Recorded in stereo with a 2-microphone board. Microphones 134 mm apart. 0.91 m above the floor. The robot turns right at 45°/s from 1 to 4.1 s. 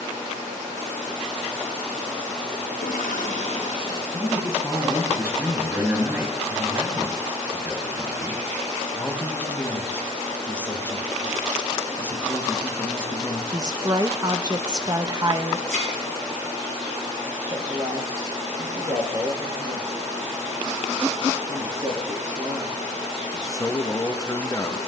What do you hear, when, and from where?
2.7 s a toilet flushing: 85° left, 1.7 m; by 4.0 s 145° left, 1.7 m
4.1 s a man speaking: 25° right (ahead or behind), 6.5 m
8.9 s a man speaking: 15° left (ahead or behind), 2 m
13.5 s a woman speaking: 30° right (ahead or behind), 0.8 m
15.7 s a thud: 90° right, 8 m
17.5 s a man speaking: 60° right (ahead or behind), 1.7 m
23.3 s a man speaking: 25° left (ahead or behind), 1.0 m